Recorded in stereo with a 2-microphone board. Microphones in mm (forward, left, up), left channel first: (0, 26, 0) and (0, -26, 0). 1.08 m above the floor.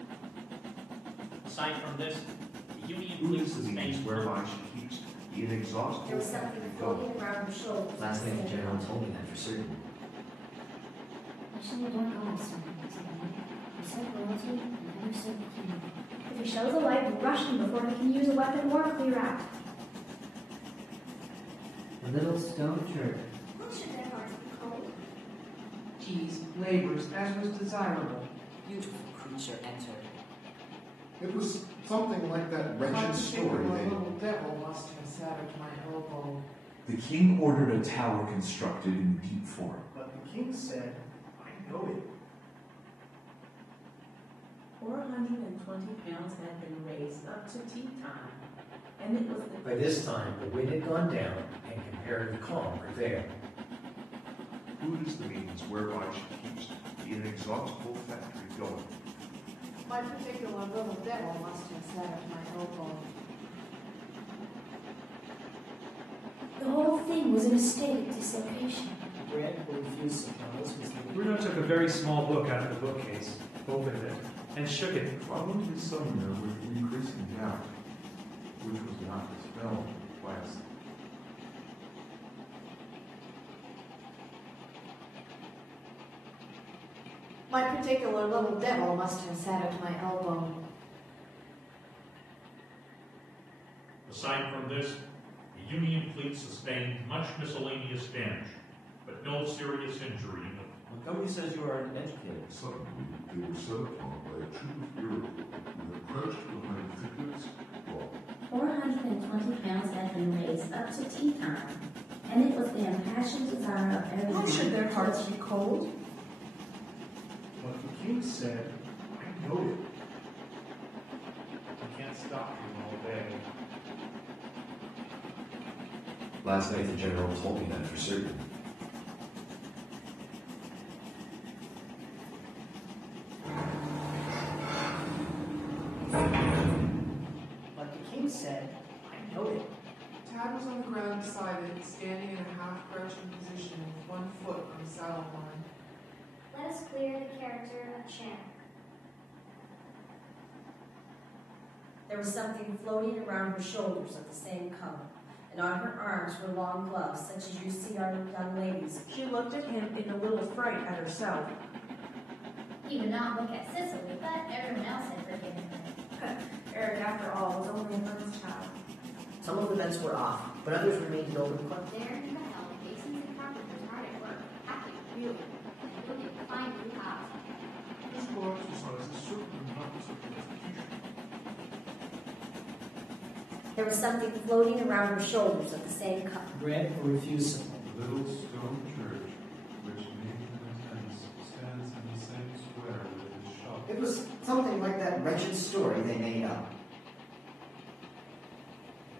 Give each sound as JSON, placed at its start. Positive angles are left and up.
{"t": 1.4, "sound": "a man speaking", "side_deg": 25, "distance_m": 0.7}
{"t": 3.2, "sound": "a man speaking", "side_deg": 10, "distance_m": 1.4}
{"t": 6.1, "sound": "a woman speaking", "side_deg": 20, "distance_m": 1.3}
{"t": 8.0, "sound": "a man speaking", "side_deg": 30, "distance_m": 1.2}
{"t": 11.5, "sound": "a woman speaking", "side_deg": 20, "distance_m": 0.8}
{"t": 16.3, "sound": "a woman speaking", "side_deg": 0, "distance_m": 0.5}
{"t": 22.0, "sound": "a man speaking", "side_deg": -45, "distance_m": 0.8}
{"t": 23.5, "sound": "a woman speaking", "side_deg": 70, "distance_m": 0.9}
{"t": 26.0, "sound": "a woman speaking", "side_deg": 5, "distance_m": 1.3}
{"t": 28.7, "sound": "a man speaking", "side_deg": 0, "distance_m": 0.5}
{"t": 31.2, "sound": "a man speaking", "side_deg": 30, "distance_m": 0.7}
{"t": 32.9, "sound": "a woman speaking", "side_deg": 25, "distance_m": 1.5}
{"t": 36.9, "sound": "a man speaking", "side_deg": 70, "distance_m": 0.6}
{"t": 39.9, "sound": "a man speaking", "side_deg": 20, "distance_m": 0.9}
{"t": 44.8, "sound": "a woman speaking", "side_deg": 15, "distance_m": 0.9}
{"t": 49.6, "sound": "a man speaking", "side_deg": 15, "distance_m": 0.8}
{"t": 54.8, "sound": "a man speaking", "side_deg": 25, "distance_m": 0.5}
{"t": 59.9, "sound": "a woman speaking", "side_deg": -15, "distance_m": 0.5}
{"t": 66.6, "sound": "a woman speaking", "side_deg": -40, "distance_m": 0.8}
{"t": 69.2, "sound": "a man speaking", "side_deg": 50, "distance_m": 0.6}
{"t": 71.1, "sound": "a man speaking", "side_deg": -10, "distance_m": 0.6}
{"t": 75.1, "sound": "a man speaking", "side_deg": -20, "distance_m": 0.7}
{"t": 87.5, "sound": "a woman speaking", "side_deg": -20, "distance_m": 0.7}
{"t": 94.1, "sound": "a man speaking", "side_deg": -10, "distance_m": 1.3}
{"t": 100.9, "sound": "a man speaking", "side_deg": 55, "distance_m": 0.5}
{"t": 102.5, "sound": "a man speaking", "side_deg": 50, "distance_m": 1.6}
{"t": 108.5, "sound": "a woman speaking", "side_deg": 55, "distance_m": 1.4}
{"t": 114.3, "sound": "a woman speaking", "side_deg": -70, "distance_m": 0.6}
{"t": 117.6, "sound": "a man speaking", "side_deg": -10, "distance_m": 1.4}
{"t": 121.8, "sound": "a man speaking", "side_deg": -25, "distance_m": 0.9}
{"t": 126.4, "sound": "a man speaking", "side_deg": -45, "distance_m": 0.7}
{"t": 133.4, "sound": "a sliding door", "side_deg": -40, "distance_m": 0.9}
{"t": 137.8, "sound": "a man speaking", "side_deg": 10, "distance_m": 0.6}
{"t": 140.3, "sound": "a woman speaking", "side_deg": 30, "distance_m": 1.0}
{"t": 146.5, "sound": "a woman speaking", "side_deg": 35, "distance_m": 1.2}
{"t": 152.1, "sound": "a woman speaking", "side_deg": -5, "distance_m": 1.0}
{"t": 159.1, "sound": "a woman speaking", "side_deg": 60, "distance_m": 0.6}
{"t": 162.9, "sound": "a woman speaking", "side_deg": 20, "distance_m": 1.5}
{"t": 166.2, "sound": "a woman speaking", "side_deg": -30, "distance_m": 1.2}
{"t": 169.4, "sound": "a man speaking", "side_deg": -45, "distance_m": 0.7}
{"t": 171.9, "sound": "a woman speaking", "side_deg": 55, "distance_m": 0.8}
{"t": 178.1, "sound": "a man speaking", "side_deg": -10, "distance_m": 1.3}
{"t": 183.8, "sound": "a woman speaking", "side_deg": -35, "distance_m": 0.5}
{"t": 186.5, "sound": "a man speaking", "side_deg": 0, "distance_m": 0.9}
{"t": 187.8, "sound": "a man speaking", "side_deg": -40, "distance_m": 0.8}
{"t": 193.9, "sound": "a man speaking", "side_deg": 45, "distance_m": 1.2}